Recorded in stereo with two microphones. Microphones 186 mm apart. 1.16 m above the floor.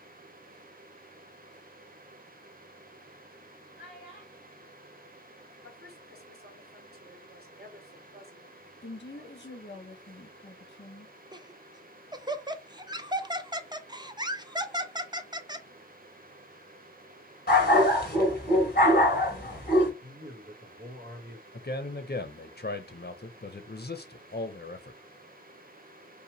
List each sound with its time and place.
3.8 s a child speaking: 40° left (ahead or behind), 2.5 m
5.6 s a woman speaking: 55° right (ahead or behind), 2.5 m
8.8 s a woman speaking: 75° left (ahead or behind), 1.4 m
11.3 s laughter: 25° right (ahead or behind), 0.6 m
17.5 s a dog barking: 55° left (ahead or behind), 2.5 m
20.0 s a man speaking: 70° right (ahead or behind), 1.6 m
21.5 s a man speaking: 60° left (ahead or behind), 0.8 m